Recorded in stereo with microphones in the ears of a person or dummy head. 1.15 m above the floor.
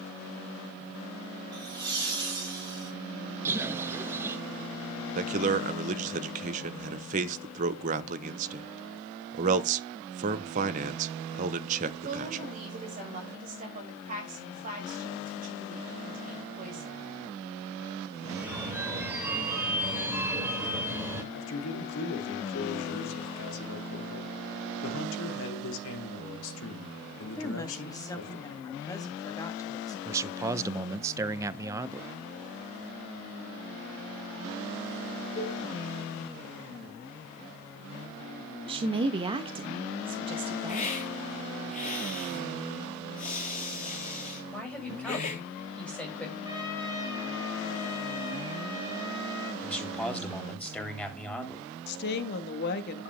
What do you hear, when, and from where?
1.5 s laughter: 15° right (ahead or behind), 6.5 m
3.5 s a bird: 20° right (ahead or behind), 1.1 m
5.2 s a man speaking: 40° right (ahead or behind), 0.8 m
12.0 s a woman speaking: 35° right (ahead or behind), 6.5 m
18.2 s a phone ringing: 5° right (ahead or behind), 2.5 m
21.3 s a man speaking: 80° left, 3 m
27.4 s a woman speaking: 20° left (ahead or behind), 1.6 m
30.1 s a man speaking: 20° right (ahead or behind), 0.8 m
35.4 s a cowbell: 40° left (ahead or behind), 3 m
38.7 s a woman speaking: 20° right (ahead or behind), 1.2 m
40.7 s a hiss: 45° left (ahead or behind), 2.5 m
44.5 s a woman speaking: 10° left (ahead or behind), 6.5 m
46.4 s a trumpet: 20° right (ahead or behind), 4 m
49.6 s a man speaking: 5° left (ahead or behind), 3.5 m
51.9 s a woman speaking: 55° left (ahead or behind), 1.6 m